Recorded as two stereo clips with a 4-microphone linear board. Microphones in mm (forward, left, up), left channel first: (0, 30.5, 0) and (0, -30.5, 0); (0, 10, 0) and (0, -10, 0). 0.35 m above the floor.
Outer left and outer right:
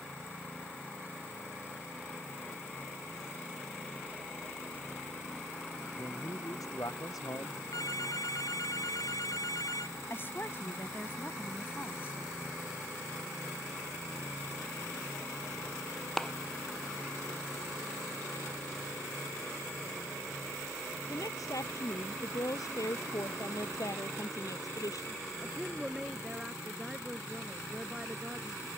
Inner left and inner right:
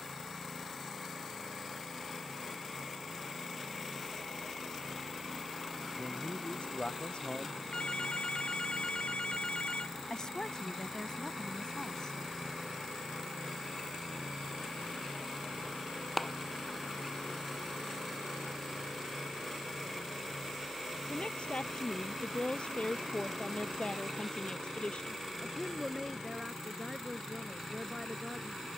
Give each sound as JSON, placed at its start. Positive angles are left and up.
{"t": 6.0, "sound": "a man speaking", "side_deg": 70}
{"t": 7.7, "sound": "a phone ringing", "side_deg": 75}
{"t": 10.1, "sound": "a woman speaking", "side_deg": 35}
{"t": 16.2, "sound": "a clap", "side_deg": 10}
{"t": 21.1, "sound": "a woman speaking", "side_deg": 70}
{"t": 25.4, "sound": "a woman speaking", "side_deg": -5}